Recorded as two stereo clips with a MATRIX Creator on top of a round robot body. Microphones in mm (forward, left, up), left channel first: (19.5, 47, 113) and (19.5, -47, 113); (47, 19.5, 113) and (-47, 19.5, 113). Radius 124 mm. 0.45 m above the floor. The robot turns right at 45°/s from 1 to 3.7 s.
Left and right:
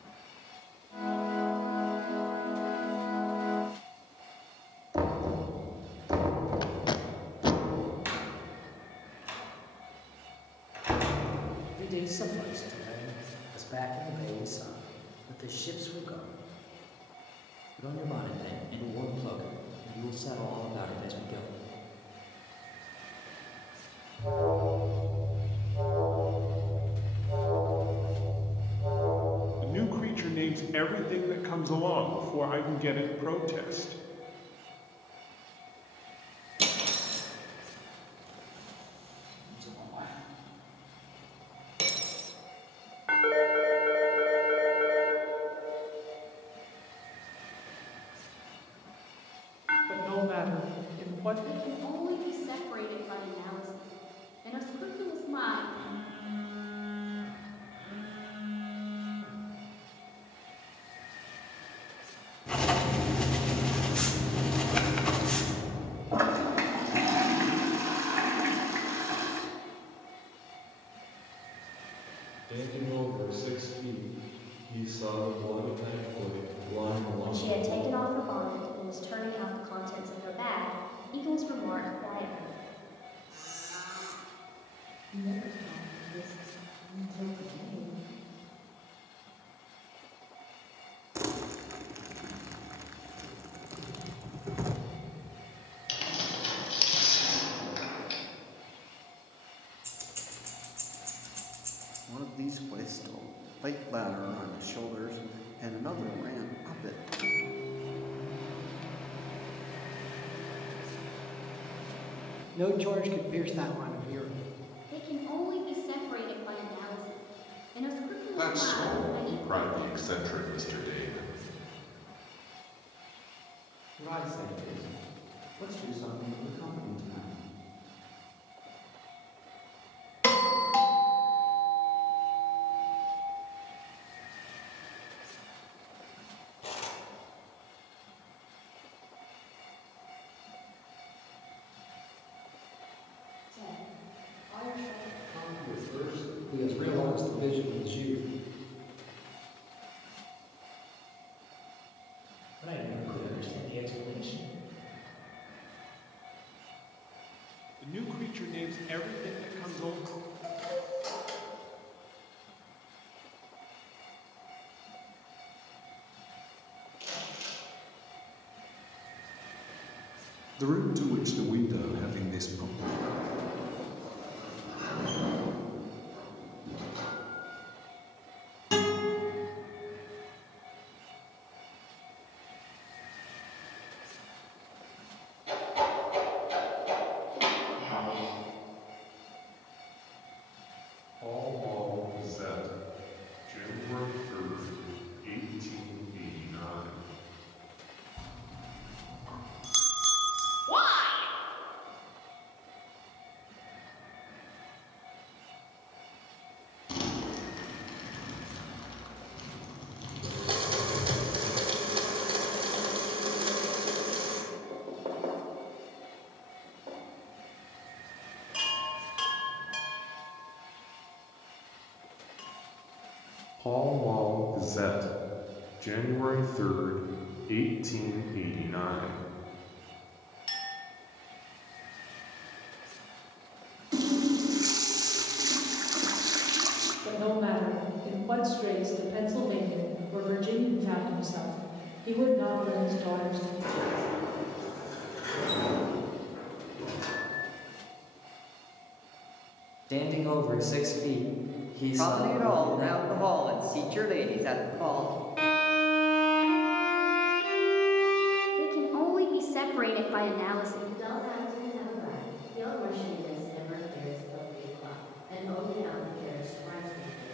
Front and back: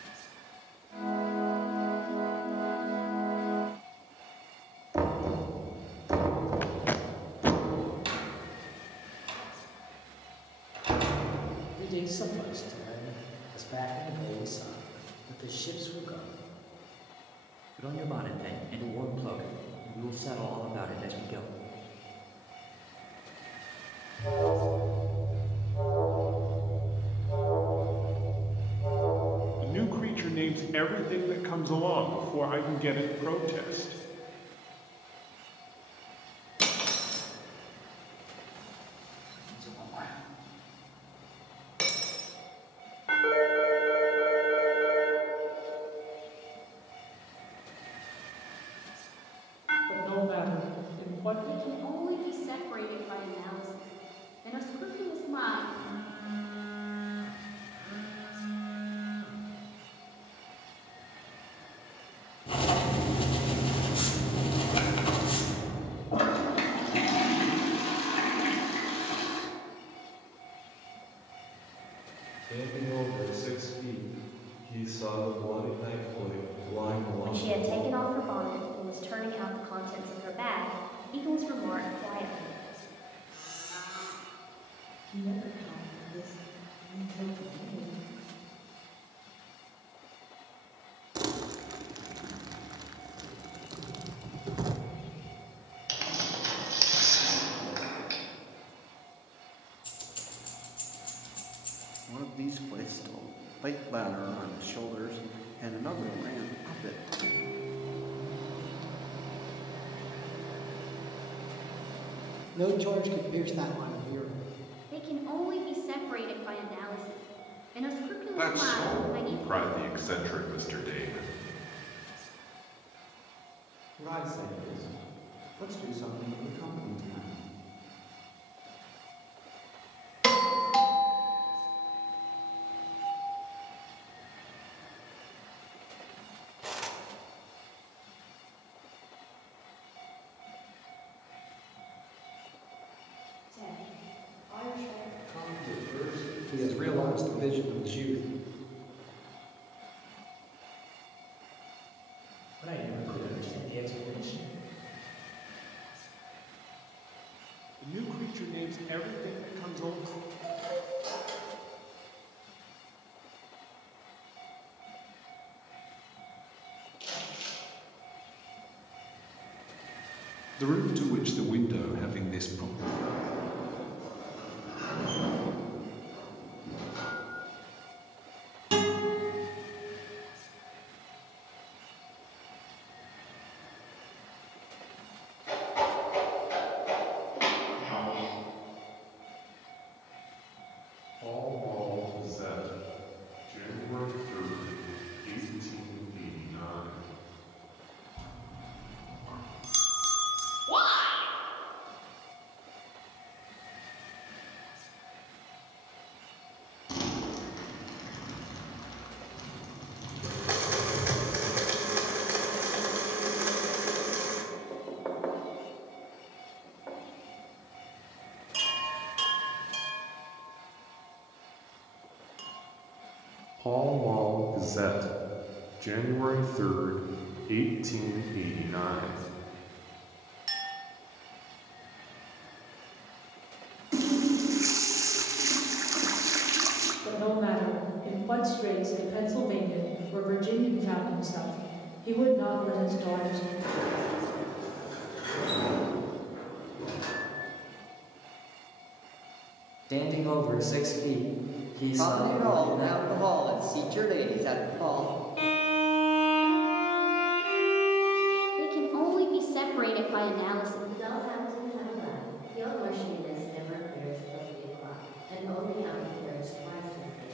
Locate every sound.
4.9 s knocking: 130° right, 1.1 m
6.6 s tape being pulled: 70° left, 0.5 m
8.1 s a door slam: 160° right, 1.6 m
11.8 s a man speaking: 35° left, 1.4 m
17.8 s a man speaking: 110° left, 1.2 m
24.2 s an alarm: 50° right, 3 m
29.6 s a man speaking: 50° left, 0.9 m
36.6 s cutlery clinking: 80° right, 0.8 m
43.1 s a phone ringing: 15° right, 1.9 m
49.9 s a woman speaking: 20° right, 1.3 m
51.5 s a woman speaking: 50° left, 1.9 m
55.7 s a phone buzzing: 115° right, 0.8 m
62.5 s writing: 10° left, 1.2 m
66.1 s a toilet flushing: 25° right, 0.7 m
72.5 s a man speaking: 65° right, 1.8 m
77.2 s a woman speaking: 115° left, 1.7 m
83.3 s a squeak: 40° right, 1.7 m
85.1 s a woman speaking: 55° right, 1.8 m
91.2 s crumpling: 145° right, 0.6 m
95.9 s tearing paper: 120° left, 1.2 m
99.8 s keys jangling: 25° right, 1.3 m
102.1 s a man speaking: 130° right, 0.9 m
107.1 s a microwave: 170° left, 0.7 m
112.5 s a man speaking: 165° right, 1.1 m
114.9 s a woman speaking: 105° left, 1.6 m
118.4 s a man speaking: 70° left, 1.4 m
124.0 s a man speaking: 130° left, 2 m
130.2 s a doorbell: 70° left, 1.7 m
136.6 s cutlery clinking: 95° left, 1.0 m
143.5 s a woman speaking: 45° left, 3 m
145.1 s a man speaking: 50° right, 3 m
146.5 s a man speaking: 85° left, 1.8 m
152.6 s a man speaking: 55° left, 2.5 m
157.8 s a man speaking: 165° left, 1.2 m
160.1 s a chime: straight behind, 2 m
167.0 s crumpling: 30° right, 2.5 m
170.6 s a man speaking: 70° right, 1.1 m
172.8 s a sliding door: 55° right, 3.5 m
178.7 s a guitar: 145° left, 3 m
185.5 s a whoosh: 65° right, 2.5 m
191.2 s a man speaking: 5° left, 3.5 m
198.2 s a bell: 175° right, 1.8 m
200.7 s a shout: 25° left, 1.7 m
206.9 s crumpling: 50° left, 1.1 m
210.2 s a blender: 110° right, 1.1 m
214.5 s knocking: 85° right, 1.3 m
218.5 s a chime: 170° right, 1.1 m
223.6 s a man speaking: 135° left, 0.9 m
230.5 s a clink: 125° left, 1.4 m
233.9 s a running tap: 130° right, 0.7 m
237.1 s a woman speaking: 50° right, 2 m
243.6 s a sliding door: 35° left, 2.5 m
249.9 s a man speaking: 45° left, 1.6 m
252.0 s a woman speaking: 165° right, 1.2 m
255.4 s a violin: 10° left, 1.1 m
258.6 s a woman speaking: 30° left, 1.2 m
260.9 s a woman speaking: 130° left, 2 m